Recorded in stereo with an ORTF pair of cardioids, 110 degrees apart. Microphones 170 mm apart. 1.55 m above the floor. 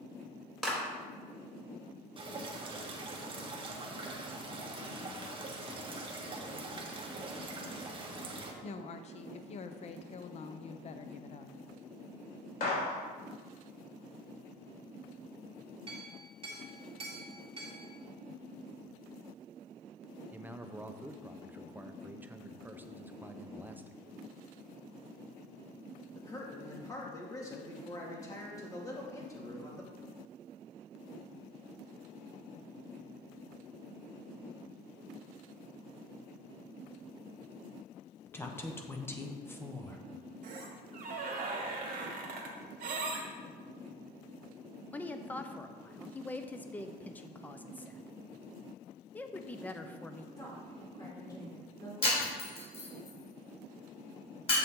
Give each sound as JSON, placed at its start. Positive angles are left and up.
{"t": 0.6, "sound": "a clap", "azimuth_deg": 5, "distance_m": 4.0}
{"t": 2.2, "sound": "dripping", "azimuth_deg": -30, "distance_m": 1.4}
{"t": 8.6, "sound": "a woman speaking", "azimuth_deg": 40, "distance_m": 0.8}
{"t": 12.6, "sound": "a gunshot", "azimuth_deg": 50, "distance_m": 3.0}
{"t": 15.9, "sound": "a clink", "azimuth_deg": -35, "distance_m": 2.5}
{"t": 20.3, "sound": "a man speaking", "azimuth_deg": -10, "distance_m": 0.7}
{"t": 26.1, "sound": "a man speaking", "azimuth_deg": 20, "distance_m": 2.5}
{"t": 38.3, "sound": "a woman speaking", "azimuth_deg": 15, "distance_m": 1.2}
{"t": 40.4, "sound": "a squeak", "azimuth_deg": -60, "distance_m": 1.8}
{"t": 44.9, "sound": "a woman speaking", "azimuth_deg": 10, "distance_m": 0.7}
{"t": 50.4, "sound": "a woman speaking", "azimuth_deg": 20, "distance_m": 4.0}
{"t": 52.0, "sound": "breaking glass", "azimuth_deg": 35, "distance_m": 3.0}